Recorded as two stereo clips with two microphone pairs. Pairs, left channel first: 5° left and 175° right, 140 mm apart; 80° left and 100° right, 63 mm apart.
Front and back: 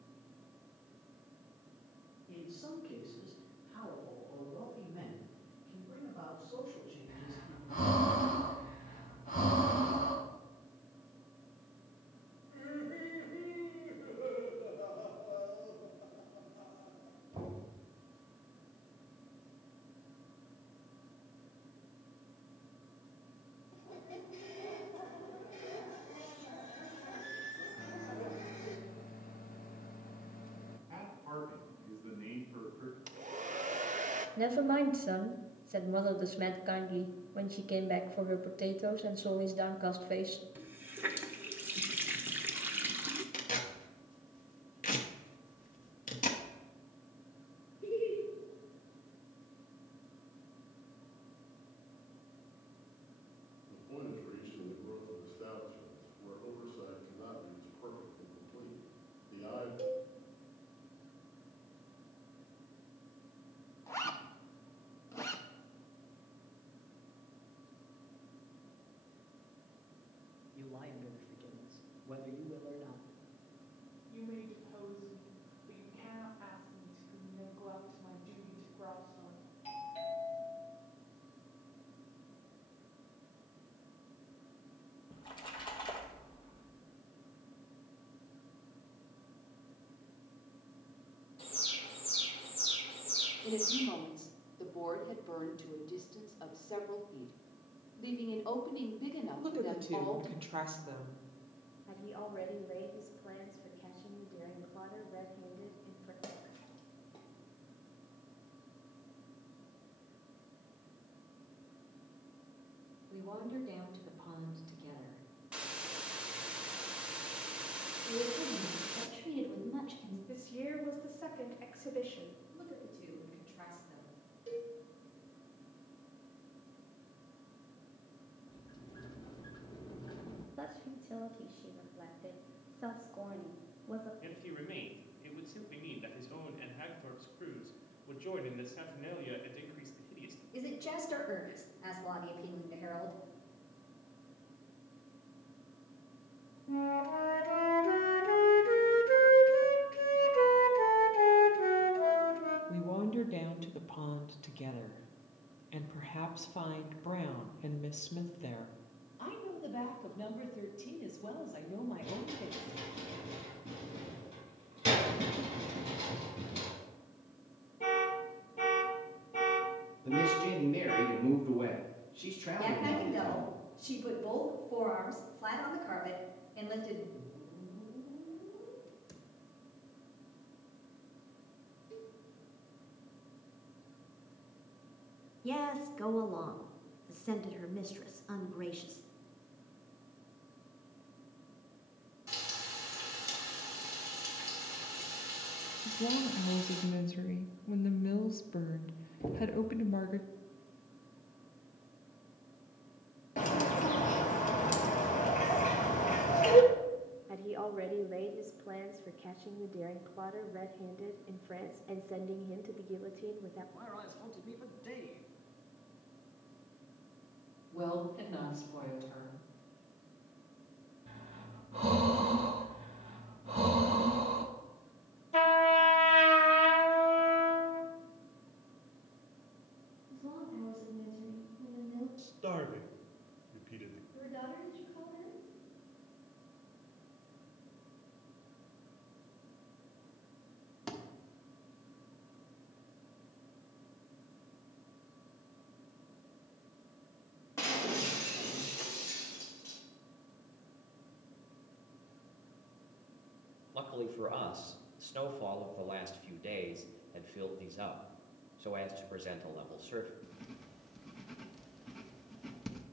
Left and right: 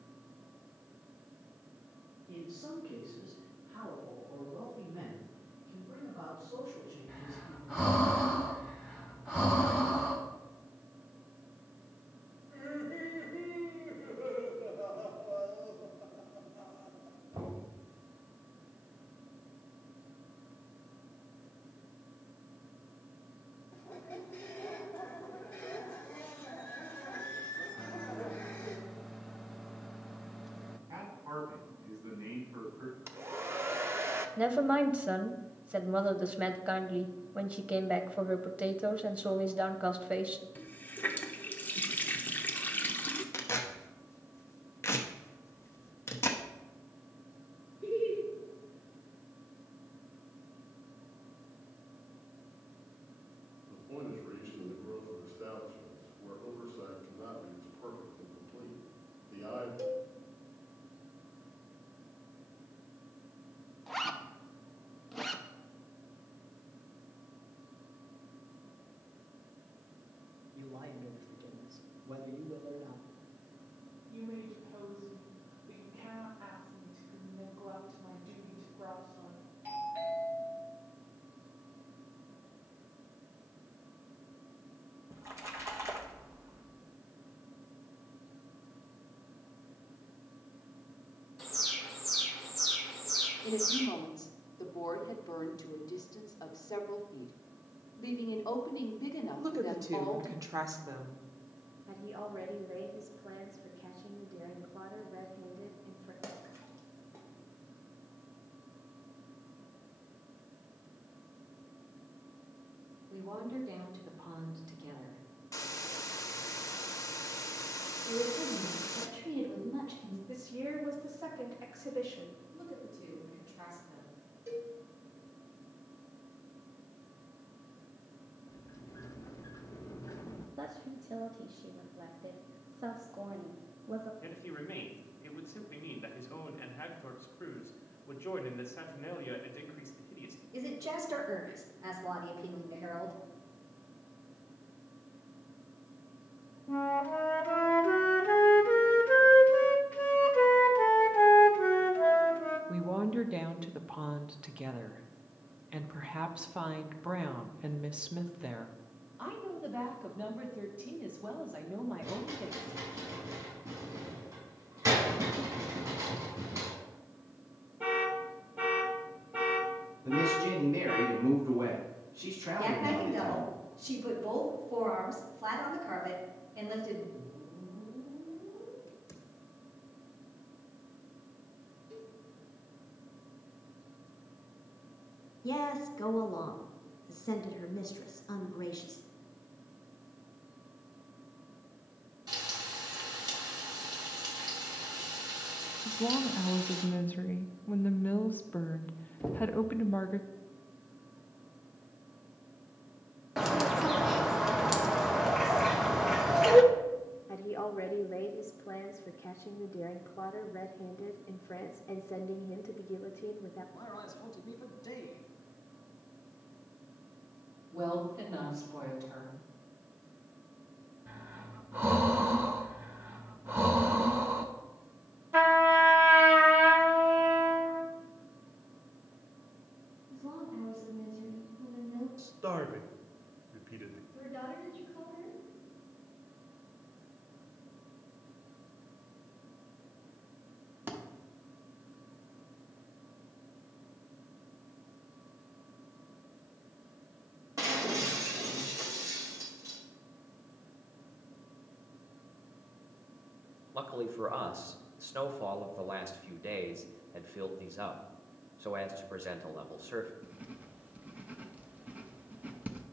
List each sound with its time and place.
2.3 s a man speaking: 80° right, 1.7 m; by 8.1 s 110° right, 5.5 m
7.1 s breathing: 15° right, 3 m
12.5 s laughter: 50° right, 4.5 m
17.3 s knocking: 115° right, 2.5 m
23.7 s a squeak: 20° left, 1.5 m
27.8 s a microwave: 10° right, 0.6 m
30.9 s a man speaking: 120° right, 4 m
33.1 s a hair dryer: 140° right, 0.5 m
34.4 s a woman speaking: 165° right, 0.7 m
40.5 s a running tap: 115° left, 0.6 m
43.3 s tearing paper: 30° left, 0.9 m
47.8 s laughter: 20° right, 1.6 m
53.7 s a man speaking: 55° right, 2.5 m
59.8 s a cowbell: 130° right, 0.9 m
63.9 s a zipper: 5° right, 0.7 m
70.5 s a man speaking: 90° right, 1.1 m
74.1 s a woman speaking: 105° right, 1.6 m
79.7 s a doorbell: 45° right, 3 m
85.1 s a splash: 55° right, 1.3 m
91.4 s an alarm: 10° right, 1.3 m
93.4 s a woman speaking: 65° left, 1.0 m
99.4 s a woman speaking: 125° right, 1.1 m
101.9 s a woman speaking: 65° right, 1.8 m
106.2 s a splash: 50° right, 1.6 m
113.1 s a woman speaking: 110° right, 1.6 m
115.5 s a hiss: 100° left, 0.7 m
118.1 s a woman speaking: 90° right, 3 m
120.3 s a woman speaking: 70° right, 2.5 m
122.5 s a woman speaking: 75° right, 4.5 m
124.5 s a cowbell: 135° right, 2 m
128.5 s a sliding door: 55° left, 0.7 m
130.6 s a woman speaking: 95° right, 0.8 m
134.2 s a man speaking: 30° left, 1.3 m
140.5 s a woman speaking: 60° right, 2.5 m
146.7 s a flute: 15° left, 0.9 m
152.7 s a woman speaking: 25° right, 0.8 m
159.2 s a woman speaking: 30° right, 1.7 m
162.0 s a rattle: 125° right, 2.5 m
167.8 s an alarm: 30° right, 1.4 m
170.0 s a man speaking: 120° right, 3.5 m
172.6 s a woman speaking: 60° right, 3.5 m
177.1 s a whoosh: 90° right, 2.5 m
178.9 s a crack: 60° left, 1.3 m
181.9 s a cowbell: 25° right, 2.5 m
185.4 s a woman speaking: 85° left, 1.4 m
192.3 s frying: 105° right, 1.8 m
195.8 s a woman speaking: 15° left, 0.6 m
199.2 s knocking: straight ahead, 1.3 m
203.4 s a bird: 15° right, 0.9 m
207.3 s a woman speaking: 105° left, 0.5 m
213.7 s a man speaking: 85° left, 1.3 m
217.7 s a woman speaking: 70° right, 3.5 m
221.1 s breathing: 140° right, 0.9 m
225.3 s a trumpet: 40° right, 1.4 m
230.1 s a woman speaking: 125° right, 2.5 m
232.2 s a man speaking: 140° right, 1.0 m
234.1 s a woman speaking: 55° right, 3 m
240.9 s a thud: 80° right, 1.1 m
247.6 s breaking glass: 65° right, 2.5 m
253.7 s a man speaking: 145° right, 0.9 m
260.2 s writing: 75° right, 0.7 m